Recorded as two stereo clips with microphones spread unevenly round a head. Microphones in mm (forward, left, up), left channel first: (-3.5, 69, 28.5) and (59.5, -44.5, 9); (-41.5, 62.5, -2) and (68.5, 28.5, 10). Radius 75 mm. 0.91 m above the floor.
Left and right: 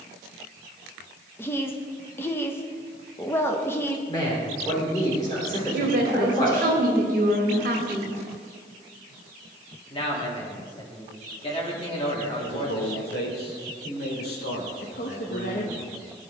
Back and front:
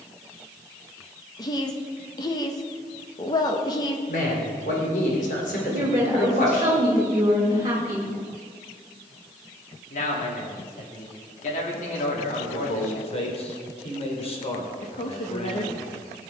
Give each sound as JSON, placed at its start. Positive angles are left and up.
{"t": 1.4, "sound": "a woman speaking", "azimuth_deg": -165, "distance_m": 1.0}
{"t": 4.1, "sound": "a man speaking", "azimuth_deg": -175, "distance_m": 3.0}
{"t": 5.7, "sound": "a woman speaking", "azimuth_deg": -85, "distance_m": 2.5}
{"t": 9.9, "sound": "a man speaking", "azimuth_deg": 180, "distance_m": 2.0}
{"t": 12.4, "sound": "a man speaking", "azimuth_deg": 130, "distance_m": 3.0}
{"t": 14.8, "sound": "a woman speaking", "azimuth_deg": 150, "distance_m": 1.0}